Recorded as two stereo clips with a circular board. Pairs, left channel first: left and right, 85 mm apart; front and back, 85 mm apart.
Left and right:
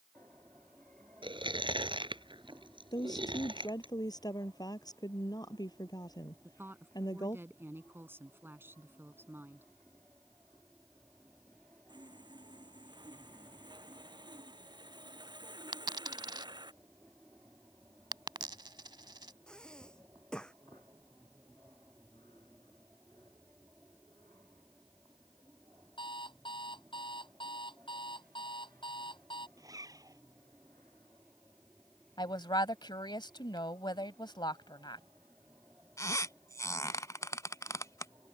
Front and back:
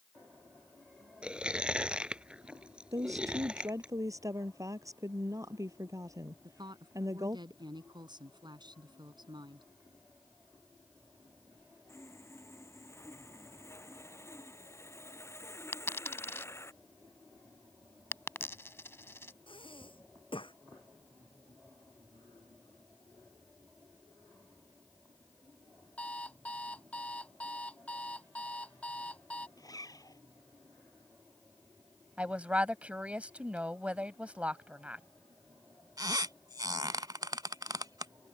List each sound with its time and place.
1.2 s chewing: 100° right
2.9 s a woman speaking: 130° left
6.4 s a woman speaking: 155° right
11.9 s sawing: 60° right
15.7 s a dropped coin: 60° right
19.5 s breathing: 10° left
26.0 s an alarm clock: 75° left
29.6 s a zipper: 45° right
32.2 s a woman speaking: 105° left
36.0 s a squeak: 140° left